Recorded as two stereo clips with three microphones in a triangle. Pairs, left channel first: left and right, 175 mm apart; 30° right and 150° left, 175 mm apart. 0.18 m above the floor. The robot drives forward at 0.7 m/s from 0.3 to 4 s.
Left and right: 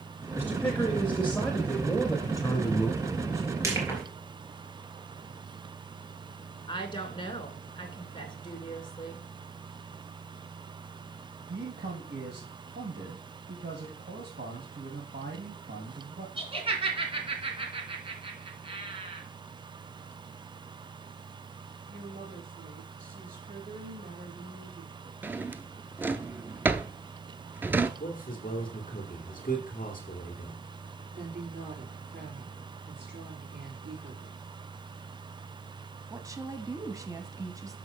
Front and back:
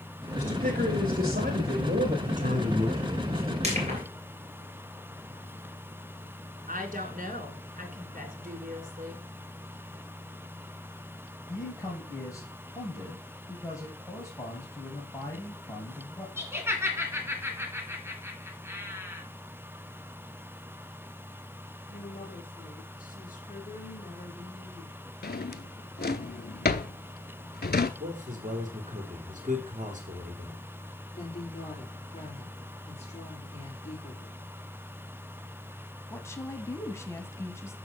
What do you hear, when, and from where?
0.3 s a man speaking: 170° left, 1.5 m; by 2.2 s 175° left, 2.5 m
2.3 s a man speaking: 150° left, 2.5 m; by 3.5 s 160° left, 3 m
3.6 s crushing: 160° right, 4 m; by 4.0 s 165° right, 4 m
6.7 s a woman speaking: 145° left, 2.5 m
11.5 s a man speaking: 105° right, 5 m
16.4 s laughter: 140° right, 2.5 m
21.9 s a woman speaking: 60° right, 3 m
25.2 s a drawer: 10° right, 0.7 m
28.0 s a man speaking: 120° left, 1.9 m
31.1 s a woman speaking: 80° right, 4 m
36.1 s a woman speaking: 70° right, 1.2 m